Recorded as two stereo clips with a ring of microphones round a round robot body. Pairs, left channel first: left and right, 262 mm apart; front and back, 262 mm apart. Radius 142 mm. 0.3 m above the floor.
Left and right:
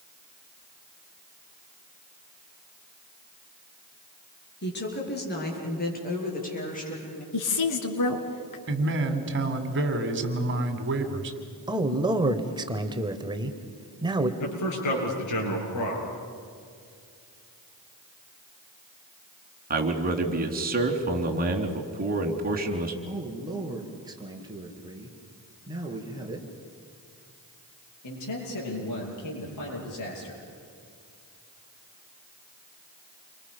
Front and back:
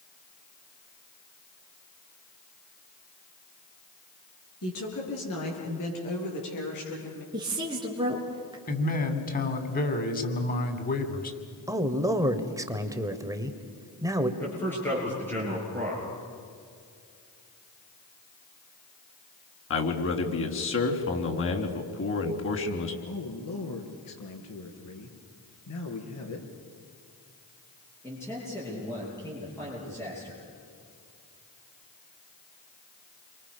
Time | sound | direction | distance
4.6 | a woman speaking | 45° left | 6 m
7.3 | a woman speaking | 105° left | 3.5 m
8.7 | a man speaking | 55° right | 3 m
11.7 | a man speaking | 125° right | 1.5 m
14.4 | a man speaking | 85° left | 7 m
19.7 | a man speaking | 35° right | 3.5 m
23.1 | a man speaking | 15° right | 5 m
28.0 | a man speaking | 80° left | 9 m